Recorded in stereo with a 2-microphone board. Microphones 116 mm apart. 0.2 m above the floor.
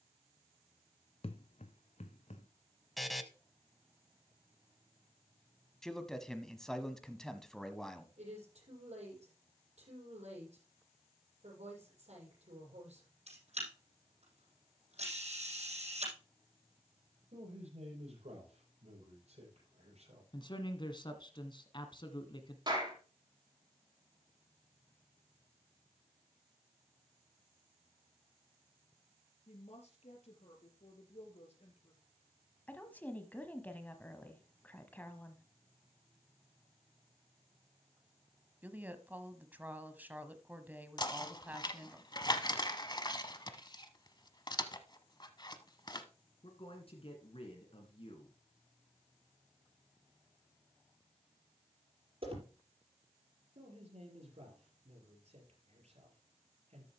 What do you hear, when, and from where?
1.2 s footsteps: 55° left (ahead or behind), 0.6 m; by 2.5 s 75° left (ahead or behind), 1.6 m
3.0 s a buzzer: centre (ahead or behind), 0.9 m
5.8 s a man speaking: 5° left (ahead or behind), 1.1 m
8.2 s a woman speaking: 75° right (ahead or behind), 7.5 m
13.3 s a camera shutter: 75° right (ahead or behind), 7.5 m
17.3 s a man speaking: 75° right (ahead or behind), 7 m
20.3 s a man speaking: 45° left (ahead or behind), 1.6 m
22.7 s a clap: 40° right (ahead or behind), 5.5 m
29.5 s a woman speaking: 75° left (ahead or behind), 3.5 m
32.7 s a woman speaking: 15° left (ahead or behind), 1.1 m
38.6 s a woman speaking: 15° right (ahead or behind), 1.1 m
41.0 s knocking: 40° left (ahead or behind), 0.9 m
46.4 s a man speaking: 55° left (ahead or behind), 2 m
52.2 s a whoosh: 55° right (ahead or behind), 5.5 m
53.5 s a man speaking: 75° right (ahead or behind), 5 m